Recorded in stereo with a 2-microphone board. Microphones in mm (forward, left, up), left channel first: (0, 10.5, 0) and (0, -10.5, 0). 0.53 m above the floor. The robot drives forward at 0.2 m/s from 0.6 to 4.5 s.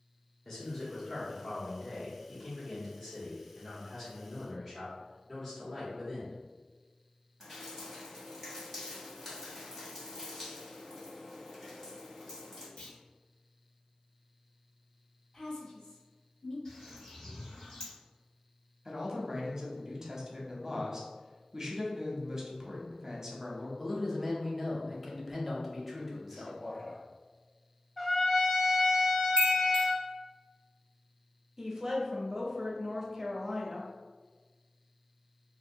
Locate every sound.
0.5 s a man speaking: 25° left (ahead or behind), 1.3 m; by 6.4 s 20° left (ahead or behind), 1.7 m
7.4 s dripping: 15° left (ahead or behind), 1.2 m
12.8 s a clunk: 70° left (ahead or behind), 0.9 m
15.3 s a woman speaking: 45° left (ahead or behind), 1.1 m
16.6 s a bird: 40° left (ahead or behind), 1.7 m
18.9 s a man speaking: 25° right (ahead or behind), 0.7 m
23.8 s a man speaking: centre (ahead or behind), 0.7 m
26.3 s a man speaking: 25° left (ahead or behind), 1.0 m
28.0 s a trumpet: 20° left (ahead or behind), 0.7 m
29.4 s a chime: 35° left (ahead or behind), 1.5 m
31.6 s a woman speaking: 20° right (ahead or behind), 0.6 m